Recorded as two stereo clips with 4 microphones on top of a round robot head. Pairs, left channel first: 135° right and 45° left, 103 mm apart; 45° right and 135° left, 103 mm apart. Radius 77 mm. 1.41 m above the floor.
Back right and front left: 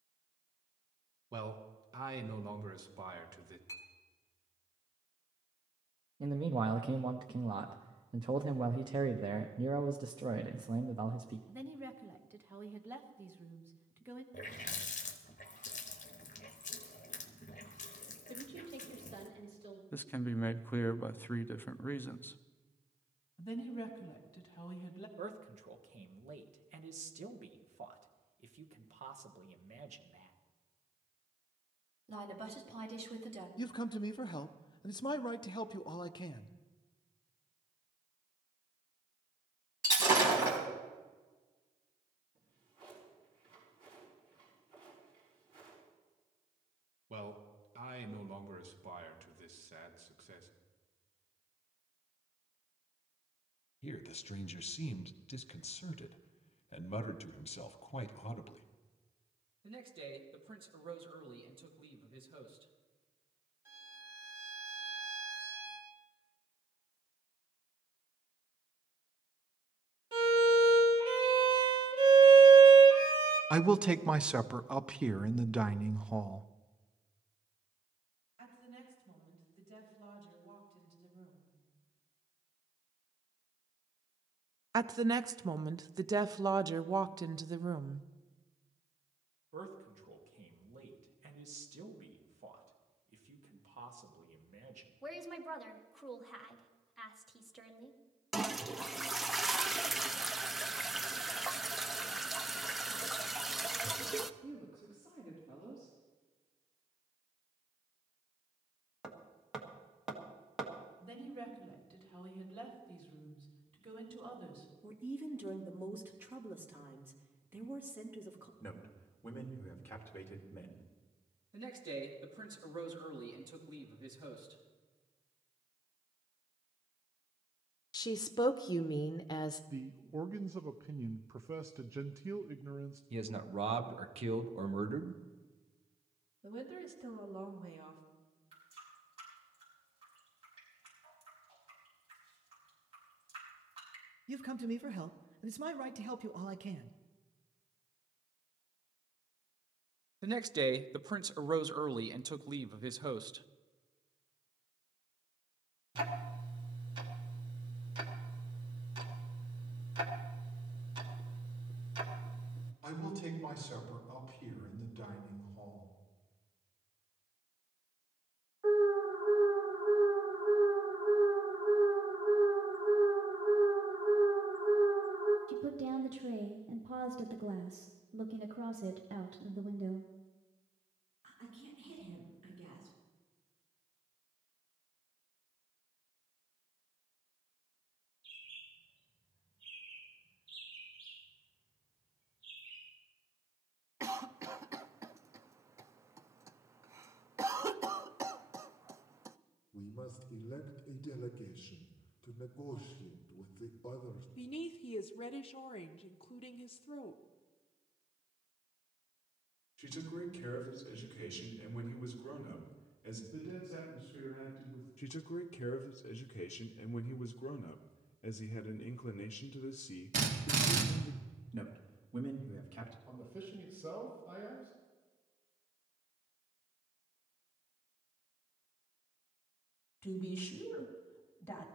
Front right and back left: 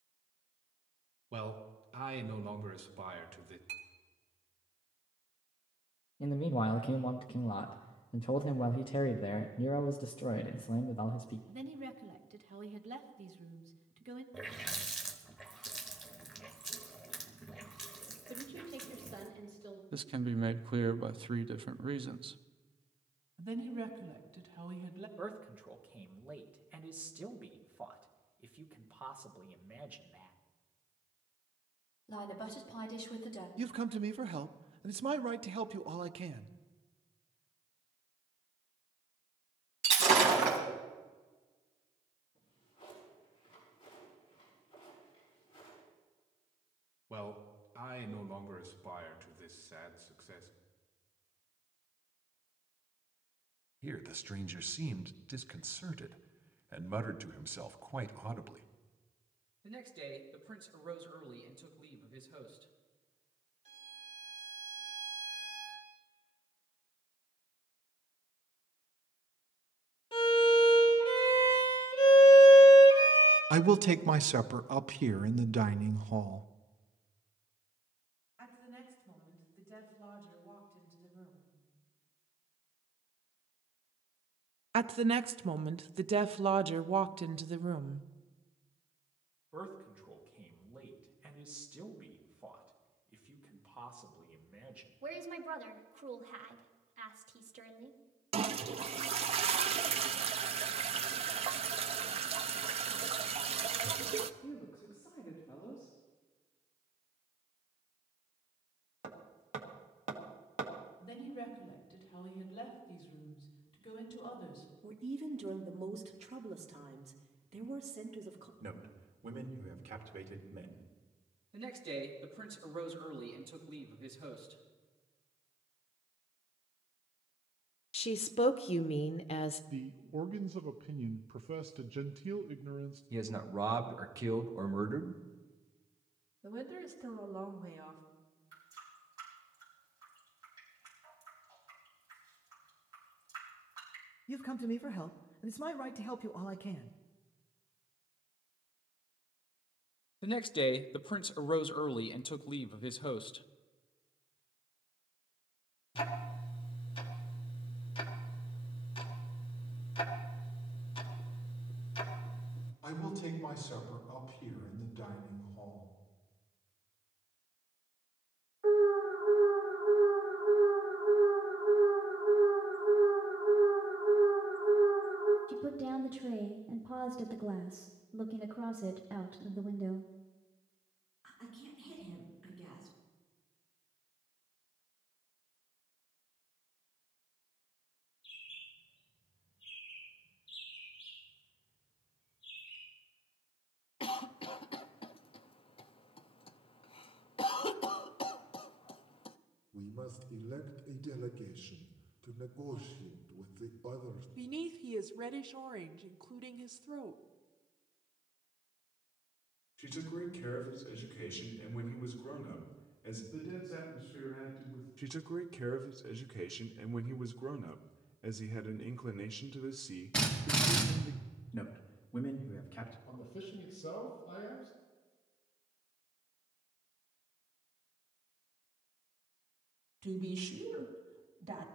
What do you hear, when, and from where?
1.3 s a man speaking: 100° left, 1.3 m
3.7 s a clink: 160° left, 1.8 m
6.2 s a man speaking: 5° right, 0.7 m
11.5 s a woman speaking: 115° left, 1.4 m
14.3 s a running tap: 135° right, 0.8 m
18.3 s a woman speaking: 85° left, 5.5 m
19.9 s a man speaking: 155° left, 0.7 m
23.4 s a woman speaking: 170° left, 2.5 m
25.2 s a man speaking: 60° left, 1.4 m
32.1 s a woman speaking: 10° left, 3 m
33.6 s a man speaking: 170° left, 0.5 m
39.8 s breaking glass: 105° left, 4 m
42.4 s a drawer: 5° left, 6 m
47.1 s a man speaking: 65° left, 1.5 m
53.8 s a man speaking: 155° right, 0.9 m
59.6 s a man speaking: 85° left, 2 m
63.6 s a violin: 120° left, 4 m
70.1 s a violin: straight ahead, 1.8 m
73.5 s a man speaking: 125° left, 0.5 m
78.4 s a woman speaking: 65° left, 6.5 m
84.7 s a woman speaking: 100° left, 0.5 m
89.5 s a man speaking: 55° left, 2 m
95.0 s a woman speaking: 135° left, 1.7 m
98.3 s a toilet flushing: 135° left, 0.7 m
104.4 s a woman speaking: 20° left, 3.5 m
109.0 s hammering: 130° left, 1.7 m
111.0 s a woman speaking: straight ahead, 5 m
114.8 s a woman speaking: 115° left, 3 m
118.6 s a man speaking: 155° left, 2 m
121.5 s a man speaking: 95° left, 3.5 m
127.9 s a woman speaking: 80° right, 0.6 m
129.7 s a man speaking: 110° left, 0.5 m
133.1 s a man speaking: 75° left, 1.1 m
136.4 s a woman speaking: 80° left, 2.5 m
138.5 s a running tap: 80° left, 6 m
144.3 s a man speaking: 30° left, 0.6 m
150.2 s a man speaking: 5° right, 0.5 m
155.9 s ticking: straight ahead, 1.5 m
162.8 s a man speaking: 20° left, 5 m
168.6 s an alarm: 95° left, 5.5 m
175.5 s a woman speaking: 60° left, 1.0 m
181.2 s a woman speaking: 45° left, 6.5 m
188.2 s a bird: straight ahead, 7 m
194.0 s a cough: 20° right, 0.6 m
199.7 s a man speaking: 170° left, 2.5 m
204.4 s a woman speaking: 175° right, 0.6 m
209.8 s a man speaking: 25° left, 5 m
213.3 s a man speaking: 45° left, 6 m
215.0 s a man speaking: 165° right, 0.6 m
220.1 s a drill: 35° left, 2 m
221.5 s a man speaking: 30° left, 3 m
223.1 s a man speaking: 25° right, 7.5 m
230.0 s a woman speaking: 155° left, 3.5 m